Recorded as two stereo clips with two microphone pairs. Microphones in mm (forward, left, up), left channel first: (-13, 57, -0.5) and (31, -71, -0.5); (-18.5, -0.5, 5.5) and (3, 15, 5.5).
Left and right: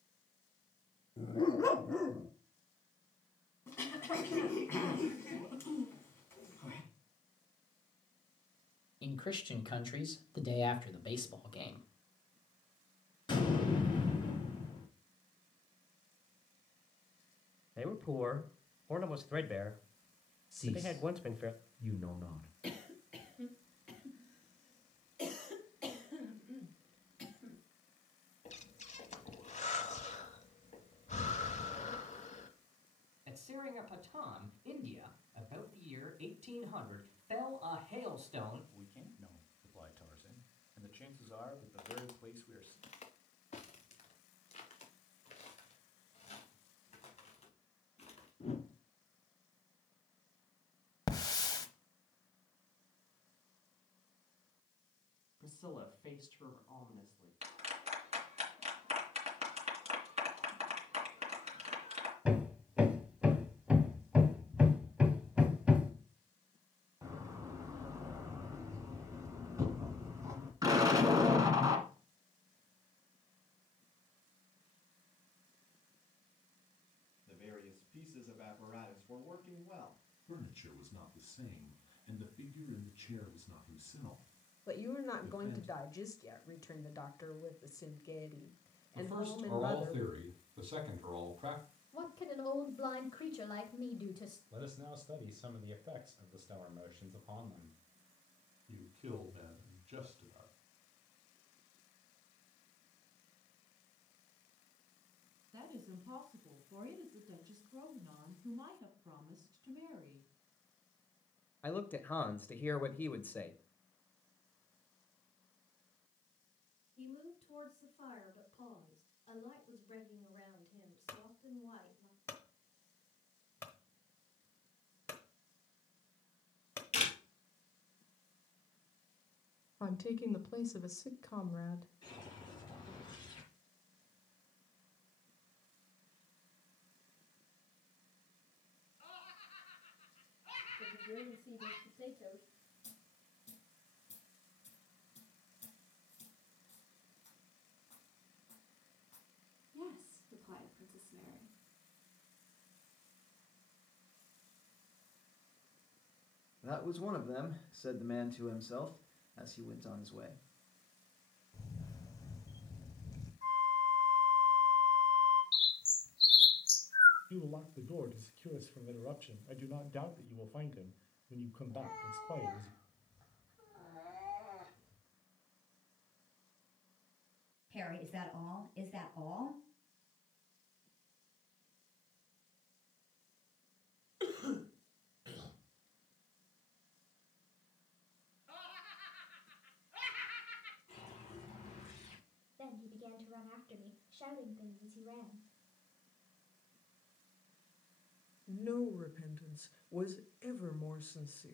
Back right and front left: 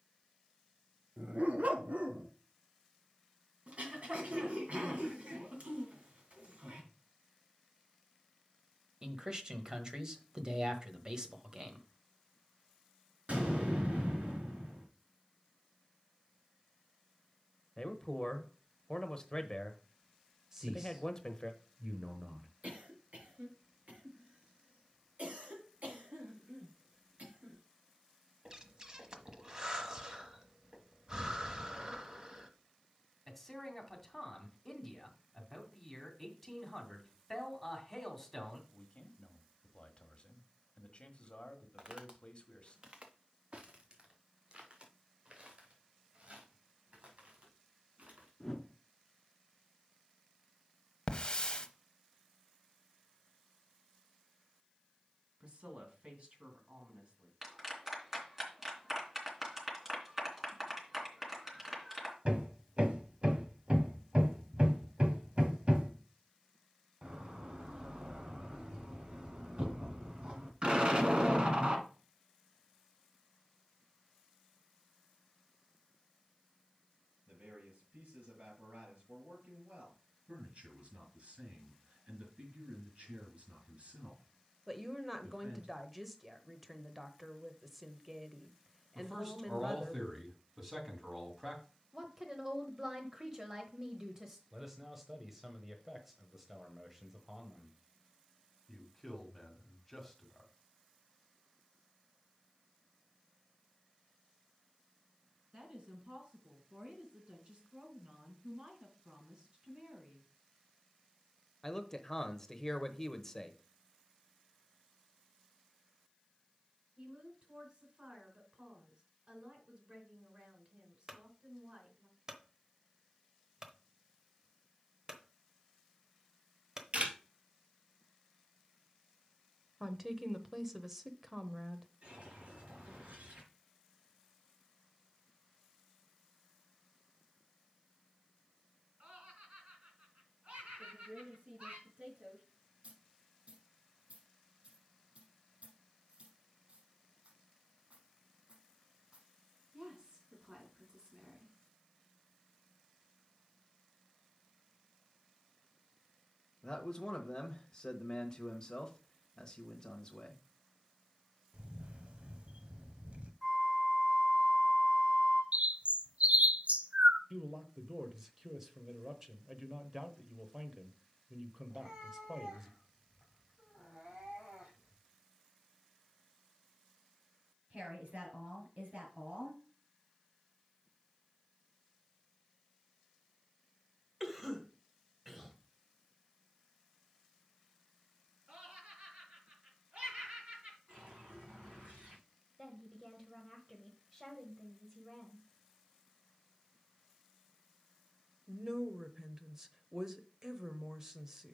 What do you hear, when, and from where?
1.2 s a dog barking: 70° left, 1.3 m; by 2.3 s straight ahead, 1.2 m
3.7 s throat clearing: 40° left, 2.5 m
9.0 s a man speaking: 80° left, 1.2 m
13.3 s an explosion: 55° left, 4 m
17.8 s a man speaking: 145° right, 1.0 m
20.5 s a man speaking: 20° left, 1.5 m
22.6 s a cough: 25° left, 5 m
28.4 s breathing: 95° left, 1.2 m
33.3 s a man speaking: 55° right, 2 m
38.7 s a man speaking: 175° right, 1.5 m
41.8 s footsteps: 85° left, 0.9 m; by 48.3 s 70° left, 5 m
48.4 s a whoosh: 140° left, 1.0 m
51.1 s a hiss: 165° left, 0.8 m
55.4 s a woman speaking: 55° left, 2 m
57.4 s a clap: 35° right, 3 m
62.2 s hammering: 10° left, 1.2 m
67.0 s a door slam: 5° right, 1.9 m
70.6 s an explosion: 10° right, 1.5 m
77.3 s a man speaking: 25° left, 6 m
80.3 s a man speaking: 65° left, 5 m
84.7 s a woman speaking: 110° left, 1.0 m
89.0 s a man speaking: 30° right, 3 m
91.9 s a woman speaking: 85° left, 1.1 m
94.5 s a man speaking: 40° right, 1.1 m
98.7 s a man speaking: 60° right, 2 m
105.5 s a woman speaking: 10° right, 3 m
111.6 s a man speaking: 165° left, 0.9 m
117.0 s a woman speaking: 75° left, 3 m
121.1 s a clunk: 60° left, 1.0 m
126.9 s a camera shutter: 70° left, 1.8 m
129.8 s a woman speaking: 95° left, 0.9 m
132.0 s a whoosh: 50° left, 3.5 m
139.0 s laughter: 75° left, 4.5 m
140.8 s a woman speaking: 45° left, 4 m
142.8 s a dropped coin: 70° left, 4.5 m
149.7 s a woman speaking: 15° right, 3.5 m
156.6 s a man speaking: straight behind, 1.2 m
161.5 s a camera shutter: 50° left, 0.8 m
163.4 s a flute: 35° right, 3 m
165.5 s a bird: 60° left, 0.6 m
167.3 s a man speaking: 65° left, 1.0 m
171.7 s a cat meowing: 20° left, 5 m
177.7 s a woman speaking: 10° left, 4.5 m
184.2 s a cough: 35° right, 1.7 m
188.5 s laughter: 10° left, 4 m
190.9 s a whoosh: 70° left, 4.5 m
192.6 s a woman speaking: 40° right, 1.5 m
198.5 s a woman speaking: 55° left, 0.9 m